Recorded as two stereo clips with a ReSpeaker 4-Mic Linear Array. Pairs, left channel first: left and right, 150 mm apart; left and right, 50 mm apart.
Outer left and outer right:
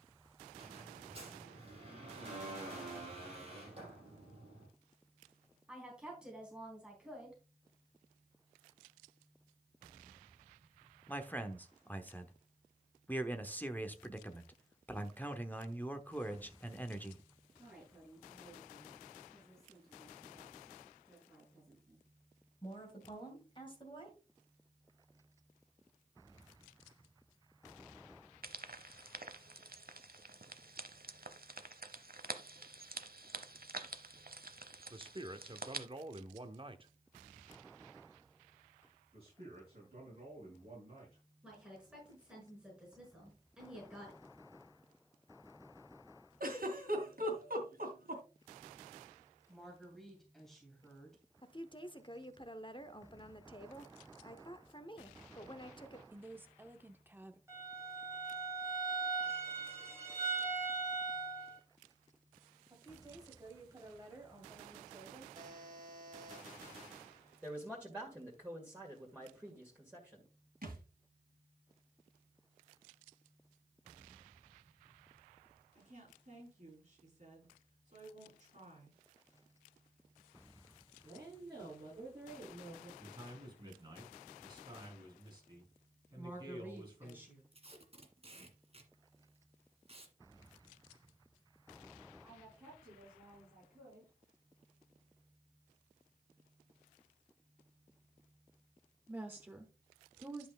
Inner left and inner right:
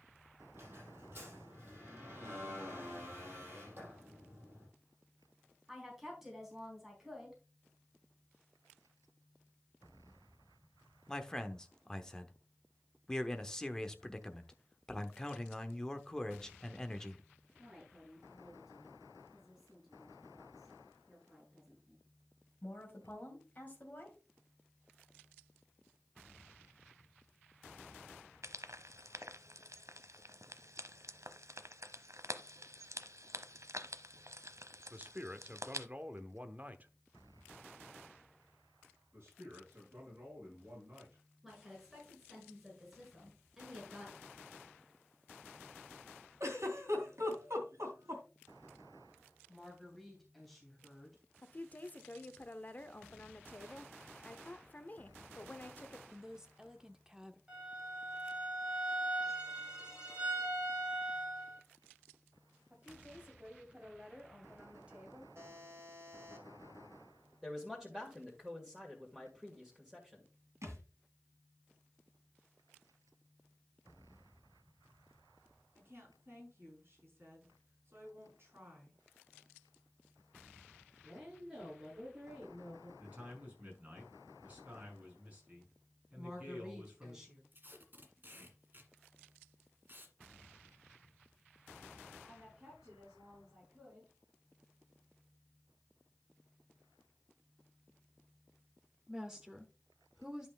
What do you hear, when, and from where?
0.5 s a squeak: 45° right (ahead or behind), 6.5 m
5.7 s a woman speaking: 5° right (ahead or behind), 3.5 m
11.1 s a man speaking: 10° left (ahead or behind), 0.9 m
17.6 s a woman speaking: 15° right (ahead or behind), 5.5 m
22.6 s a woman speaking: 35° left (ahead or behind), 2.5 m
28.4 s frying: 80° right, 0.7 m
34.9 s a man speaking: 35° right (ahead or behind), 0.8 m
39.1 s a man speaking: 40° right (ahead or behind), 4.5 m
41.4 s a woman speaking: 5° right (ahead or behind), 5 m
46.4 s a giggle: 70° right (ahead or behind), 2.5 m
49.5 s a woman speaking: centre (ahead or behind), 3 m
51.4 s a woman speaking: 35° left (ahead or behind), 0.8 m
56.1 s a woman speaking: 15° right (ahead or behind), 0.8 m
57.5 s a violin: 15° right (ahead or behind), 4 m
62.7 s a woman speaking: 25° right (ahead or behind), 3 m
65.3 s a buzzer: 60° right (ahead or behind), 2.5 m
67.4 s a man speaking: 10° right (ahead or behind), 2.0 m
70.6 s a thud: 75° right (ahead or behind), 2 m
75.8 s a woman speaking: 50° right (ahead or behind), 5 m
81.0 s a woman speaking: 20° right (ahead or behind), 7 m
83.0 s a man speaking: 30° right (ahead or behind), 5 m
86.2 s a woman speaking: 10° right (ahead or behind), 4.5 m
87.5 s tape being pulled: 40° right (ahead or behind), 1.7 m
92.2 s a woman speaking: 15° right (ahead or behind), 6 m
99.1 s a woman speaking: 15° right (ahead or behind), 1.0 m